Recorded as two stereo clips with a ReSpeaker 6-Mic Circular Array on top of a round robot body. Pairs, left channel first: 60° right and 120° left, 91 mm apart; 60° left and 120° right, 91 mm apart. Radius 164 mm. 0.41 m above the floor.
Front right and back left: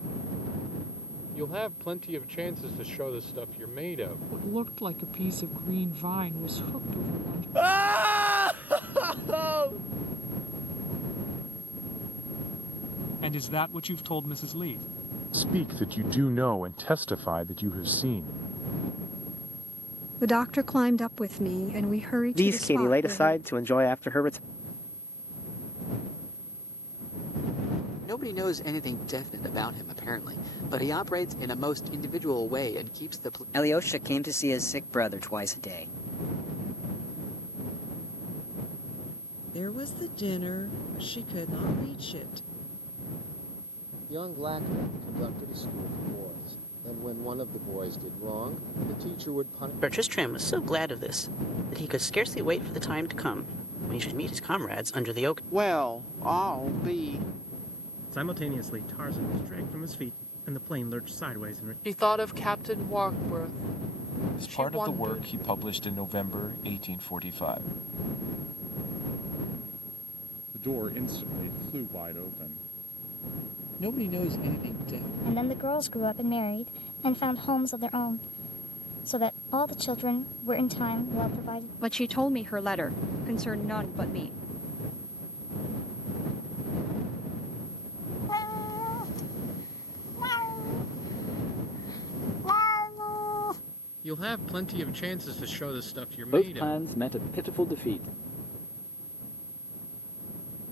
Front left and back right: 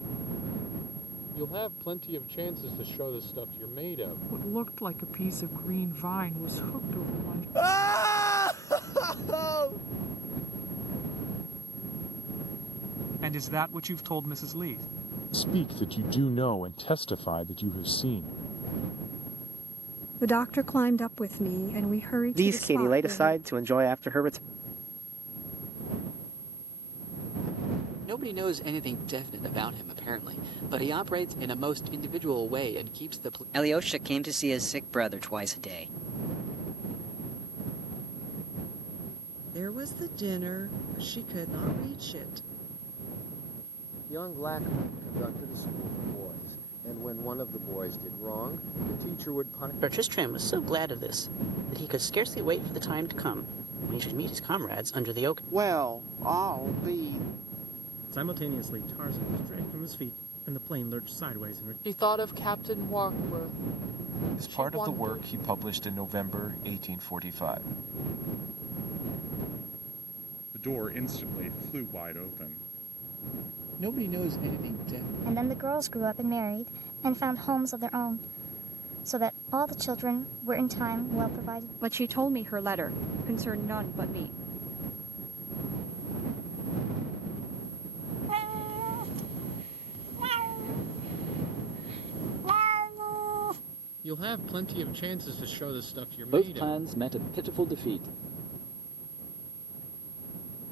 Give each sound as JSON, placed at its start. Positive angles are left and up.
{"t": 1.3, "sound": "a man speaking", "azimuth_deg": 40}
{"t": 4.3, "sound": "a woman speaking", "azimuth_deg": 125}
{"t": 7.5, "sound": "crying", "azimuth_deg": 65}
{"t": 13.2, "sound": "a man speaking", "azimuth_deg": -70}
{"t": 15.3, "sound": "a man speaking", "azimuth_deg": 45}
{"t": 20.2, "sound": "a woman speaking", "azimuth_deg": 40}
{"t": 22.4, "sound": "a man speaking", "azimuth_deg": -95}
{"t": 28.1, "sound": "a man speaking", "azimuth_deg": -105}
{"t": 33.5, "sound": "a man speaking", "azimuth_deg": -35}
{"t": 39.5, "sound": "a woman speaking", "azimuth_deg": -80}
{"t": 44.1, "sound": "a man speaking", "azimuth_deg": 125}
{"t": 49.8, "sound": "a man speaking", "azimuth_deg": -155}
{"t": 55.5, "sound": "a woman speaking", "azimuth_deg": -160}
{"t": 58.1, "sound": "a man speaking", "azimuth_deg": -160}
{"t": 61.9, "sound": "a woman speaking", "azimuth_deg": 25}
{"t": 64.4, "sound": "a man speaking", "azimuth_deg": -75}
{"t": 70.5, "sound": "a man speaking", "azimuth_deg": 145}
{"t": 73.8, "sound": "a man speaking", "azimuth_deg": -80}
{"t": 75.2, "sound": "a woman speaking", "azimuth_deg": -70}
{"t": 81.8, "sound": "a woman speaking", "azimuth_deg": -135}
{"t": 88.3, "sound": "a cat meowing", "azimuth_deg": -110}
{"t": 94.0, "sound": "a man speaking", "azimuth_deg": -150}
{"t": 96.3, "sound": "a man speaking", "azimuth_deg": -125}